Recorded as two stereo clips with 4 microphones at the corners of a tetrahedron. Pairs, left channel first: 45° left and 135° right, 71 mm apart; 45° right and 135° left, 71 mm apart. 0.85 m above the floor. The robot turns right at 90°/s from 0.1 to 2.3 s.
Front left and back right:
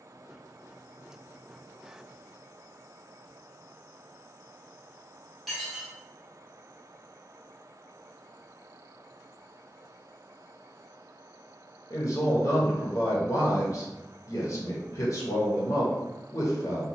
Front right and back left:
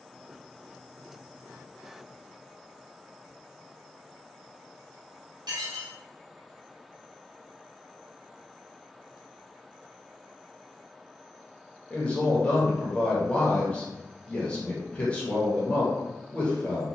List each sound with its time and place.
5.5 s dishes clattering: 135° left, 0.8 m
11.9 s a man speaking: 20° left, 0.9 m